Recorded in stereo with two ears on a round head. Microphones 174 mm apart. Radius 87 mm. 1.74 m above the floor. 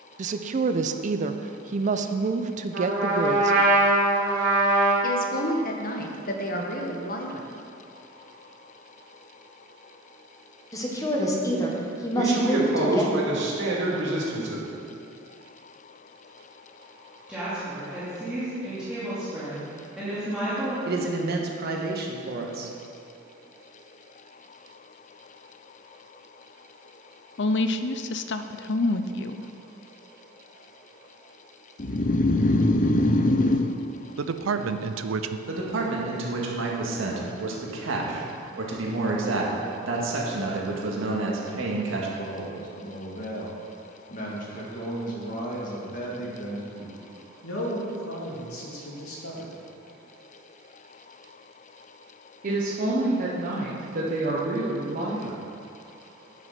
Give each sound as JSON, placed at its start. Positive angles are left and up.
{"t": 0.2, "sound": "a woman speaking", "side_deg": -40, "distance_m": 0.6}
{"t": 2.7, "sound": "a trumpet", "side_deg": -70, "distance_m": 3.0}
{"t": 5.0, "sound": "a woman speaking", "side_deg": 45, "distance_m": 1.3}
{"t": 10.7, "sound": "a woman speaking", "side_deg": 15, "distance_m": 1.6}
{"t": 12.1, "sound": "a man speaking", "side_deg": -65, "distance_m": 3.0}
{"t": 17.3, "sound": "a woman speaking", "side_deg": -5, "distance_m": 3.0}
{"t": 20.9, "sound": "a man speaking", "side_deg": -55, "distance_m": 1.6}
{"t": 27.4, "sound": "a woman speaking", "side_deg": 60, "distance_m": 0.6}
{"t": 31.8, "sound": "snoring", "side_deg": 40, "distance_m": 0.6}
{"t": 34.2, "sound": "a man speaking", "side_deg": -75, "distance_m": 0.6}
{"t": 35.5, "sound": "a man speaking", "side_deg": -70, "distance_m": 1.9}
{"t": 42.2, "sound": "a man speaking", "side_deg": 40, "distance_m": 2.5}
{"t": 47.4, "sound": "a man speaking", "side_deg": 80, "distance_m": 2.5}
{"t": 52.4, "sound": "a woman speaking", "side_deg": -40, "distance_m": 1.2}